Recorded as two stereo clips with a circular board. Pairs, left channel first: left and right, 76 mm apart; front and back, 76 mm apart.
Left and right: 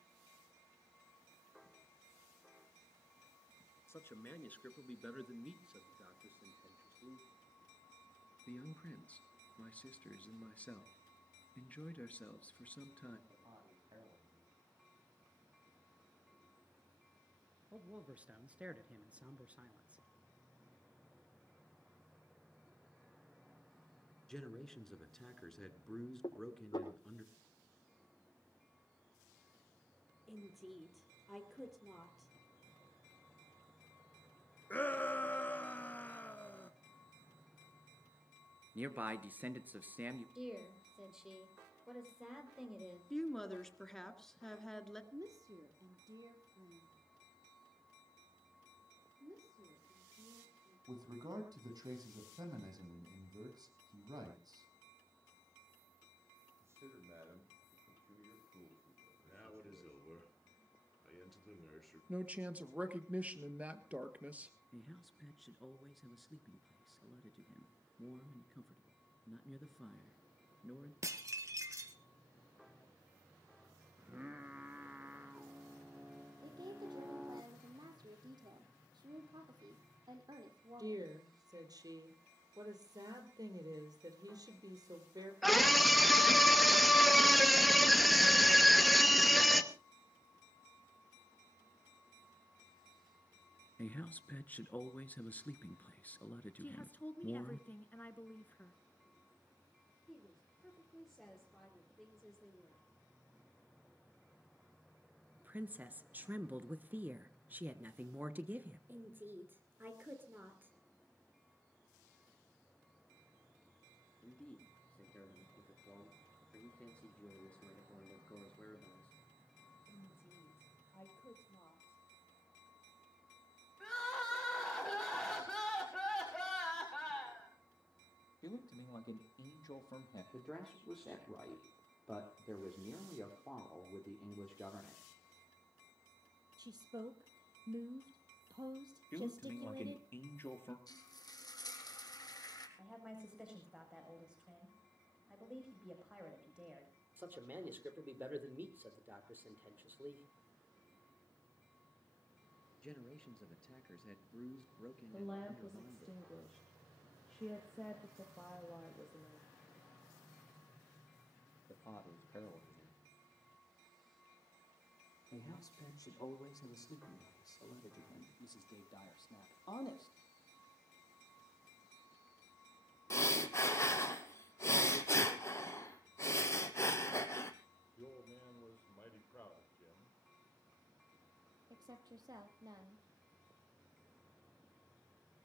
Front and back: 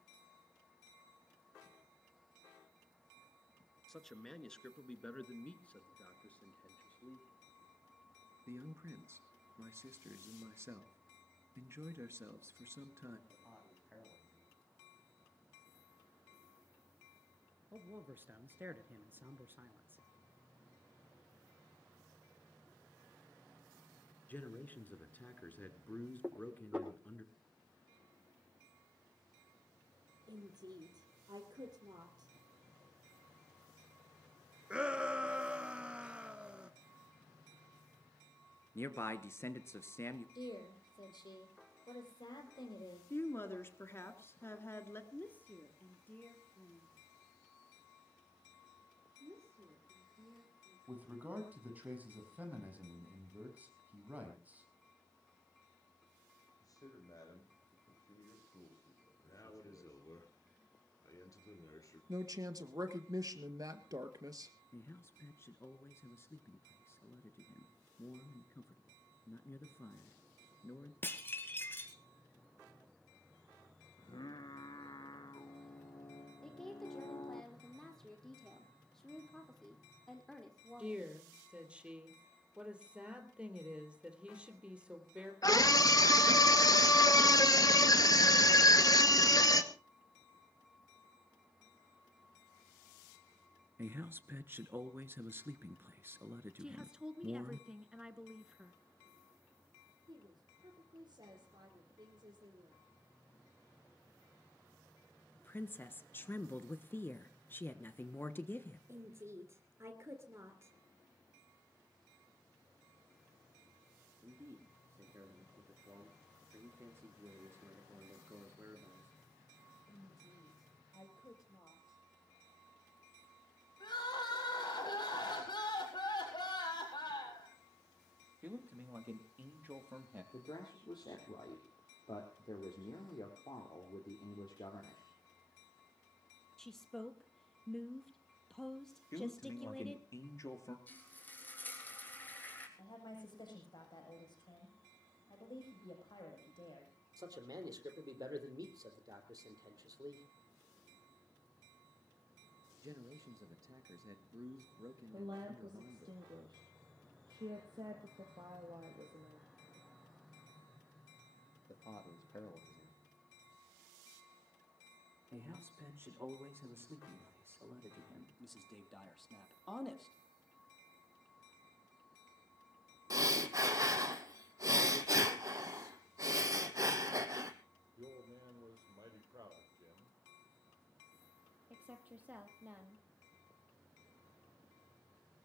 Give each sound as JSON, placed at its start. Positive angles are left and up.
{"t": 3.9, "sound": "a man speaking", "azimuth_deg": 85, "distance_m": 1.7}
{"t": 8.5, "sound": "a man speaking", "azimuth_deg": 150, "distance_m": 1.7}
{"t": 13.3, "sound": "a man speaking", "azimuth_deg": -90, "distance_m": 9.5}
{"t": 17.7, "sound": "a man speaking", "azimuth_deg": -145, "distance_m": 1.2}
{"t": 24.3, "sound": "a man speaking", "azimuth_deg": 15, "distance_m": 1.8}
{"t": 26.2, "sound": "dishes clattering", "azimuth_deg": 105, "distance_m": 6.0}
{"t": 30.3, "sound": "a woman speaking", "azimuth_deg": 180, "distance_m": 3.0}
{"t": 34.7, "sound": "a shout", "azimuth_deg": 120, "distance_m": 1.3}
{"t": 38.8, "sound": "a man speaking", "azimuth_deg": -35, "distance_m": 1.4}
{"t": 40.4, "sound": "a woman speaking", "azimuth_deg": -10, "distance_m": 4.0}
{"t": 43.1, "sound": "a woman speaking", "azimuth_deg": 10, "distance_m": 1.8}
{"t": 45.1, "sound": "a woman speaking", "azimuth_deg": -65, "distance_m": 3.0}
{"t": 49.2, "sound": "a woman speaking", "azimuth_deg": -125, "distance_m": 4.5}
{"t": 50.9, "sound": "a man speaking", "azimuth_deg": -110, "distance_m": 5.5}
{"t": 56.6, "sound": "a man speaking", "azimuth_deg": -40, "distance_m": 6.0}
{"t": 59.3, "sound": "a man speaking", "azimuth_deg": 0, "distance_m": 2.5}
{"t": 62.1, "sound": "a woman speaking", "azimuth_deg": -155, "distance_m": 1.9}
{"t": 64.7, "sound": "a man speaking", "azimuth_deg": 0, "distance_m": 1.4}
{"t": 71.0, "sound": "dishes clattering", "azimuth_deg": -55, "distance_m": 1.8}
{"t": 74.0, "sound": "singing", "azimuth_deg": -20, "distance_m": 1.5}
{"t": 76.4, "sound": "a woman speaking", "azimuth_deg": -85, "distance_m": 4.5}
{"t": 80.8, "sound": "a woman speaking", "azimuth_deg": -105, "distance_m": 3.5}
{"t": 85.4, "sound": "a scream", "azimuth_deg": 0, "distance_m": 2.0}
{"t": 93.8, "sound": "a man speaking", "azimuth_deg": 140, "distance_m": 1.4}
{"t": 96.6, "sound": "a woman speaking", "azimuth_deg": 115, "distance_m": 1.2}
{"t": 100.1, "sound": "a woman speaking", "azimuth_deg": 180, "distance_m": 4.0}
{"t": 105.3, "sound": "a woman speaking", "azimuth_deg": -40, "distance_m": 1.3}
{"t": 108.9, "sound": "a woman speaking", "azimuth_deg": -140, "distance_m": 2.5}
{"t": 114.2, "sound": "a man speaking", "azimuth_deg": 150, "distance_m": 1.9}
{"t": 119.9, "sound": "a woman speaking", "azimuth_deg": 35, "distance_m": 4.5}
{"t": 123.8, "sound": "crying", "azimuth_deg": 5, "distance_m": 7.0}
{"t": 128.4, "sound": "a man speaking", "azimuth_deg": 115, "distance_m": 3.0}
{"t": 130.3, "sound": "a man speaking", "azimuth_deg": 5, "distance_m": 3.5}
{"t": 136.6, "sound": "a woman speaking", "azimuth_deg": -85, "distance_m": 2.5}
{"t": 139.1, "sound": "a man speaking", "azimuth_deg": 35, "distance_m": 2.5}
{"t": 140.9, "sound": "frying", "azimuth_deg": 65, "distance_m": 3.5}
{"t": 142.8, "sound": "a woman speaking", "azimuth_deg": -15, "distance_m": 7.0}
{"t": 147.2, "sound": "a man speaking", "azimuth_deg": -150, "distance_m": 3.5}
{"t": 152.8, "sound": "a man speaking", "azimuth_deg": 165, "distance_m": 1.9}
{"t": 155.1, "sound": "a woman speaking", "azimuth_deg": 175, "distance_m": 3.0}
{"t": 161.7, "sound": "a man speaking", "azimuth_deg": 40, "distance_m": 3.0}
{"t": 165.3, "sound": "a man speaking", "azimuth_deg": 120, "distance_m": 5.5}
{"t": 168.4, "sound": "a man speaking", "azimuth_deg": 85, "distance_m": 3.0}
{"t": 173.1, "sound": "breathing", "azimuth_deg": 140, "distance_m": 1.6}
{"t": 178.0, "sound": "a man speaking", "azimuth_deg": 150, "distance_m": 4.0}
{"t": 181.7, "sound": "a woman speaking", "azimuth_deg": -115, "distance_m": 3.5}